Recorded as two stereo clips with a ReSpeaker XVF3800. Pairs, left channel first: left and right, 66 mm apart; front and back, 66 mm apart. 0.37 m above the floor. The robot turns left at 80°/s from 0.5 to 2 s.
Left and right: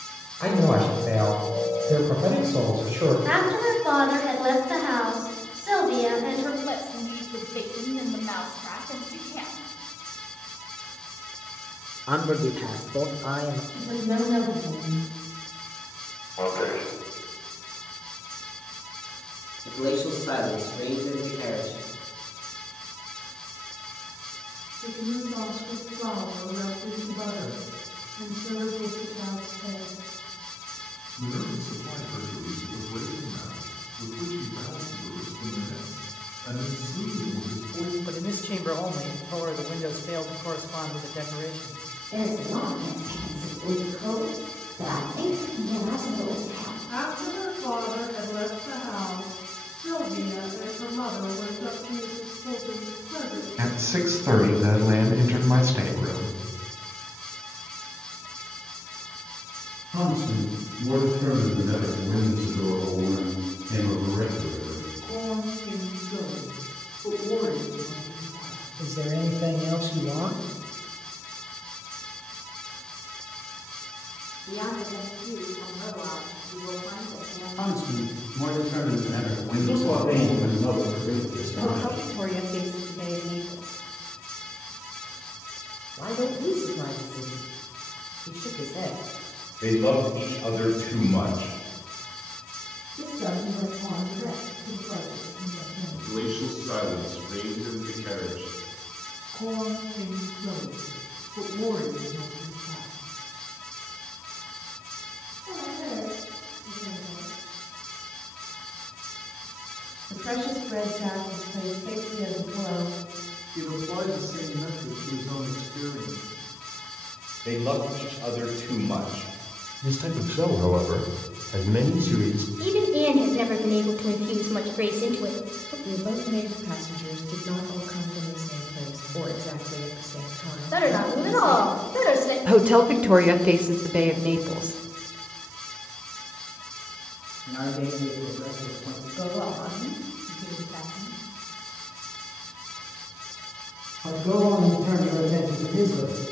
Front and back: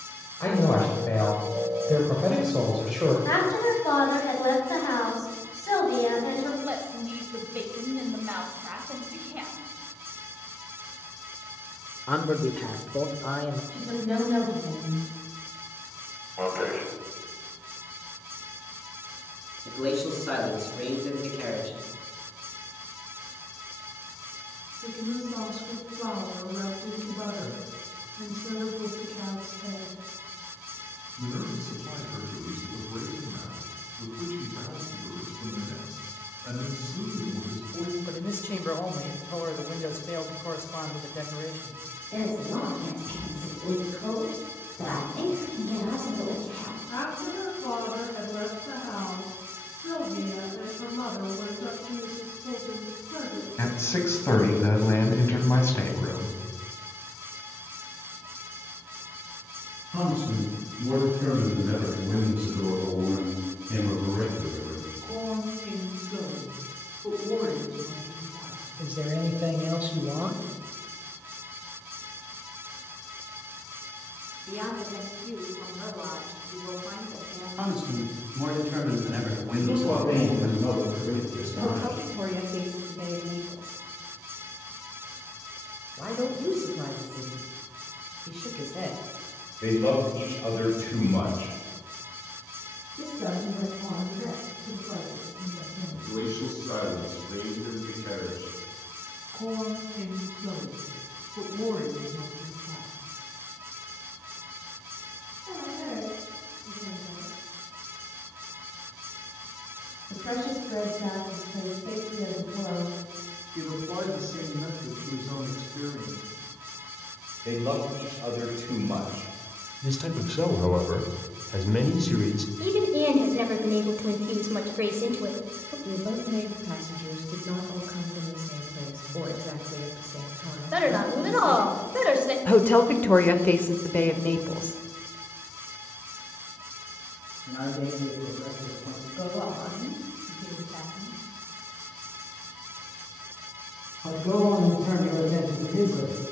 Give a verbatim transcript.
I know I should fail. They're prophetic souls for sure. After her father had left the house, Sylvia and her Let's leave the bacon in the mousetrap into camp. Unworthy passport, I am. There's no noticing. Okay. A glacial silence reigned in the carriage. Thicken the sauce with flour rubbed with butter, and serve with the cow's head. Minerva supplied Hercules with a brazen mat, with which he roused the birds from their nests, and then slew them with his poison. But in this chamber only, for the windows failed to correspond with the decoration. There's a lot of expensive wood coat, but I think I can get us a little help. After her father had left the house, Sylvia and her mother went up to Missus Fulton's presence. At six thirty, the lamb entered my stateroom. Thompson, more determined than ever to win Isidora Owen, came over regularly. Corn came so, but warriors must be. Is there anything else you want? Beyond the next view from her lodge, you will find the camp. Huntsman, more determined than ever to win this war game when mother was greatly astonished. How Victoria faces the Bay of Naples. Why don't you supply the city? He shook his head. They love each other too much. This doesn't let on the rest of the players. Glacial silence reigned in the carriage. Corn came slowly, but warriors must be fast. The precious bread sack was placed safely as a pillow. He applied the same method to his own experience. They love each other too much. This type of cell, however, has many series. Even Anne has never been able to infuse much grace into it. The above-named passengers did not all come from the same place, or exactly at the same time. Better not move at all. Better sit. Hotel Victoria faces the Bay of Naples. In our day, we progress to the point. Go on, continued the captain. But go on and turn your attention to Israel.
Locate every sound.
0.4 s a man speaking: 20° left, 1.5 m; by 3.1 s 100° right, 1.5 m
3.2 s a woman speaking: 20° right, 3 m
6.6 s a woman speaking: 125° left, 1.9 m
12.1 s a man speaking: 45° right, 0.8 m
13.7 s a woman speaking: 100° right, 2 m
16.4 s a man speaking: 95° left, 1.9 m
19.6 s a man speaking: 90° left, 3.5 m
24.8 s a woman speaking: 85° right, 3.5 m
31.2 s a man speaking: 110° left, 2.5 m
38.0 s a man speaking: 40° left, 1.2 m
42.1 s a woman speaking: 70° right, 6 m
46.9 s a woman speaking: 10° left, 3 m
53.6 s a man speaking: 45° right, 2.0 m
59.9 s a man speaking: 115° right, 5 m
65.0 s a woman speaking: 100° left, 3.5 m
68.8 s a man speaking: 120° right, 1.4 m
74.5 s a woman speaking: 90° left, 4 m
77.6 s a man speaking: 105° left, 3 m
79.6 s a man speaking: 45° left, 6 m
81.6 s a woman speaking: 165° left, 1.6 m
86.0 s a woman speaking: 85° left, 1.4 m
89.6 s a man speaking: 50° left, 6 m
93.0 s a woman speaking: 95° right, 3 m
95.9 s a man speaking: 15° right, 3.5 m
99.3 s a woman speaking: 110° right, 2.5 m
105.5 s a woman speaking: 100° right, 3 m
110.1 s a woman speaking: 5° right, 3 m
113.5 s a man speaking: 135° right, 2.5 m
117.5 s a man speaking: 150° right, 1.7 m
119.8 s a man speaking: 85° right, 1.2 m
122.6 s a woman speaking: 145° right, 1.3 m
125.8 s a woman speaking: straight behind, 1.6 m
130.7 s a woman speaking: 115° left, 1.5 m
132.4 s a woman speaking: 35° right, 0.9 m
137.5 s a man speaking: 10° left, 3.5 m
139.2 s a woman speaking: 45° left, 2 m
144.0 s a man speaking: 55° right, 3 m